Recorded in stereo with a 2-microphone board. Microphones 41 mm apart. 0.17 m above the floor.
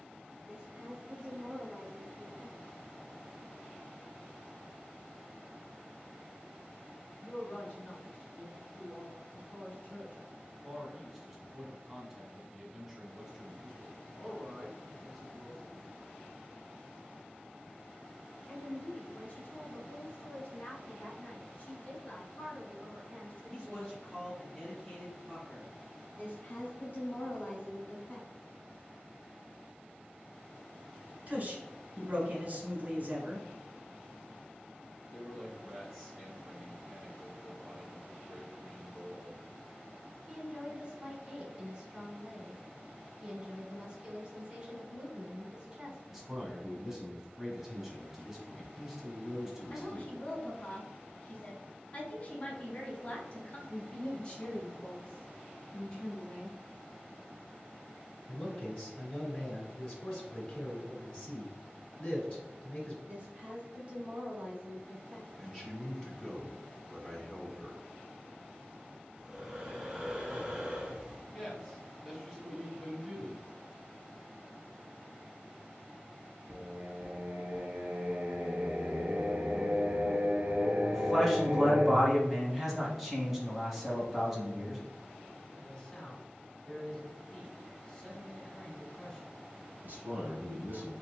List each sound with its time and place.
0.5 s a woman speaking: 10° right (ahead or behind), 1.6 m
7.2 s a woman speaking: 35° left (ahead or behind), 1.7 m
10.5 s a man speaking: 10° right (ahead or behind), 1.2 m
14.1 s a man speaking: 5° left (ahead or behind), 1.4 m
18.5 s a woman speaking: 40° left (ahead or behind), 1.5 m
23.5 s a man speaking: 5° left (ahead or behind), 1.5 m
26.2 s a woman speaking: 45° left (ahead or behind), 1.5 m
31.3 s a man speaking: 35° right (ahead or behind), 1.2 m
35.1 s a man speaking: 5° left (ahead or behind), 1.7 m
40.3 s a woman speaking: 20° right (ahead or behind), 1.0 m
46.1 s a man speaking: 10° right (ahead or behind), 1.3 m
49.7 s a woman speaking: 35° left (ahead or behind), 1.2 m
53.7 s a woman speaking: 20° left (ahead or behind), 1.5 m
58.3 s a man speaking: 30° left (ahead or behind), 1.4 m
63.1 s a woman speaking: 30° right (ahead or behind), 1.6 m
65.4 s a man speaking: 15° left (ahead or behind), 1.5 m
69.2 s breathing: 20° right (ahead or behind), 0.9 m
71.3 s a man speaking: centre (ahead or behind), 1.3 m
76.5 s singing: 45° right (ahead or behind), 0.7 m
80.9 s a man speaking: 5° right (ahead or behind), 1.2 m
85.5 s a man speaking: 20° left (ahead or behind), 1.3 m
89.8 s a man speaking: 45° right (ahead or behind), 1.9 m